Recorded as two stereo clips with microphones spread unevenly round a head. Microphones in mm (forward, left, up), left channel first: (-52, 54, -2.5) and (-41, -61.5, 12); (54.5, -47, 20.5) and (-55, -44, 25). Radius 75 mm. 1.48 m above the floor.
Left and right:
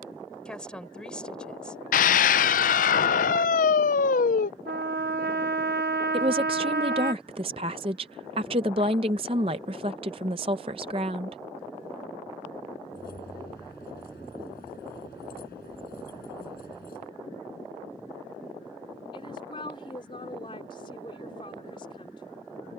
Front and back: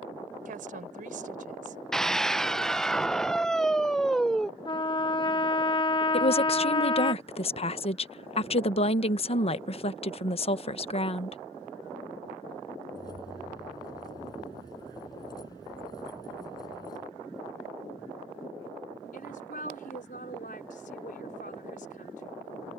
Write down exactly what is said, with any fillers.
Cast on three stitches. It was extremely dark, this passage, after the blinding sunlight reflected from the sulphurous ground.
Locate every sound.
0.5 s a woman speaking: straight behind
1.9 s a scream: 85° left
4.7 s a trumpet: 50° right
6.1 s a woman speaking: 35° right
12.9 s keys jangling: 65° left
19.1 s a woman speaking: 35° left